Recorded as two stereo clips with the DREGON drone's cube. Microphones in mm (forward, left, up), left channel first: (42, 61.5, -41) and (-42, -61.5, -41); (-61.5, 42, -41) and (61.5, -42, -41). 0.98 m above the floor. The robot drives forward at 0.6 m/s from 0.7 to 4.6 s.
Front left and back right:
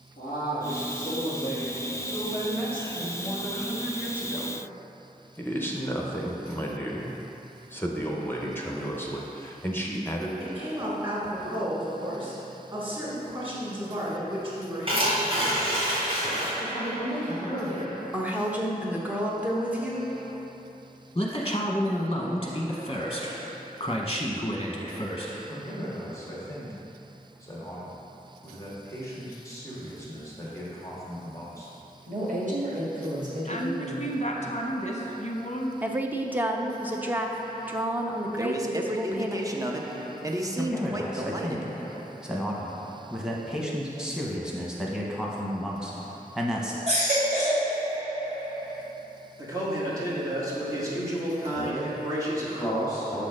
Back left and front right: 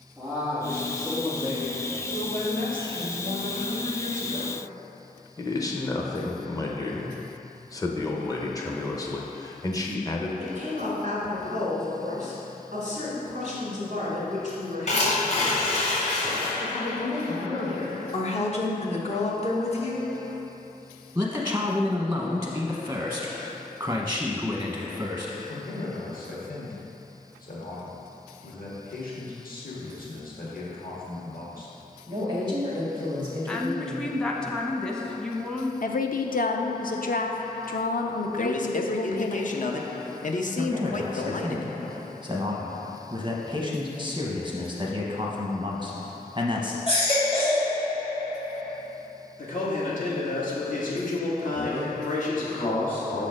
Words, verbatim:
It is nothing, my dear, said the old lady tremulously, and she added, It came up apropos, of course, of certain questions of art at which we were earlier. Are Helgen and the girl up there with you? Let the charwoman alone to be the first, cried she who had entered first. Said Otto, with an occasional seriousness that he had caught from the boss. No agent or influence. And between that time and this, you will... Every bead done was a draft drawn on the great... There was every indication of it, and he seemed quite delighted. Said Otto, with that patient seriousness that he had caught from the monks. And that's... The Coke had attended us with his usual kind, gracious cross.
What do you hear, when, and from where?
0.2 s a man speaking: 45° left, 1.7 m; by 1.9 s 75° left, 1.4 m
2.1 s a woman speaking: 20° right, 2 m; by 4.6 s 60° right, 1.0 m
5.4 s a man speaking: 115° left, 0.7 m
10.4 s a woman speaking: 70° right, 1.8 m
14.9 s tearing paper: 175° right, 2 m
16.6 s a woman speaking: 120° left, 1.2 m
18.1 s a woman speaking: 160° left, 1.0 m
21.1 s a man speaking: 30° left, 0.6 m
25.5 s a man speaking: 125° left, 1.3 m
32.1 s a woman speaking: 95° right, 1.5 m
33.5 s a woman speaking: 60° left, 0.6 m
35.8 s a woman speaking: 160° left, 0.6 m
38.4 s a man speaking: 170° left, 0.6 m
40.6 s a man speaking: 45° right, 0.9 m
46.9 s a baby crying: 165° right, 2.5 m
49.4 s a man speaking: 170° left, 1.6 m
51.5 s a man speaking: 125° left, 2 m